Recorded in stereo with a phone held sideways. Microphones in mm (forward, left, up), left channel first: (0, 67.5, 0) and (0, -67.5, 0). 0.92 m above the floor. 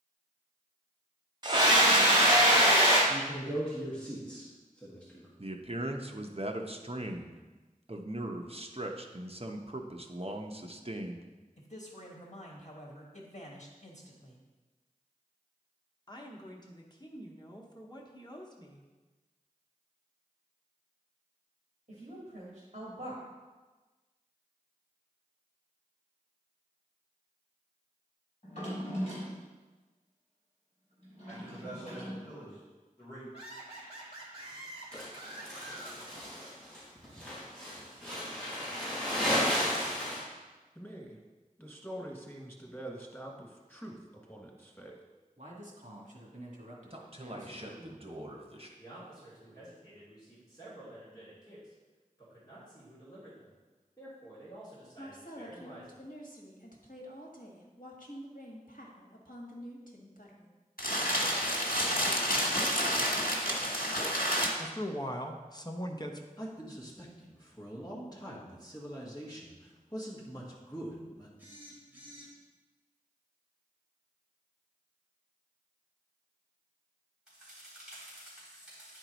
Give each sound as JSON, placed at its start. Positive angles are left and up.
{"t": 1.4, "sound": "a scream", "side_deg": -30, "distance_m": 0.6}
{"t": 3.1, "sound": "a man speaking", "side_deg": 5, "distance_m": 1.5}
{"t": 5.4, "sound": "a man speaking", "side_deg": -45, "distance_m": 0.7}
{"t": 11.6, "sound": "a man speaking", "side_deg": 50, "distance_m": 1.1}
{"t": 16.1, "sound": "a woman speaking", "side_deg": 30, "distance_m": 1.0}
{"t": 21.9, "sound": "a woman speaking", "side_deg": -50, "distance_m": 1.7}
{"t": 28.4, "sound": "a drawer", "side_deg": 50, "distance_m": 3.5}
{"t": 31.3, "sound": "a man speaking", "side_deg": 20, "distance_m": 4.0}
{"t": 33.3, "sound": "laughter", "side_deg": 45, "distance_m": 2.0}
{"t": 34.9, "sound": "crumpling", "side_deg": 10, "distance_m": 4.0}
{"t": 40.8, "sound": "a man speaking", "side_deg": 15, "distance_m": 1.3}
{"t": 45.4, "sound": "a man speaking", "side_deg": -55, "distance_m": 2.0}
{"t": 46.9, "sound": "a man speaking", "side_deg": -40, "distance_m": 1.1}
{"t": 48.8, "sound": "a man speaking", "side_deg": 30, "distance_m": 2.5}
{"t": 55.0, "sound": "a woman speaking", "side_deg": 70, "distance_m": 1.5}
{"t": 60.8, "sound": "crumpling", "side_deg": 85, "distance_m": 1.3}
{"t": 64.6, "sound": "a man speaking", "side_deg": 30, "distance_m": 0.7}
{"t": 66.4, "sound": "a man speaking", "side_deg": 30, "distance_m": 1.7}
{"t": 71.4, "sound": "a phone buzzing", "side_deg": -15, "distance_m": 2.5}
{"t": 77.3, "sound": "a crack", "side_deg": -5, "distance_m": 3.5}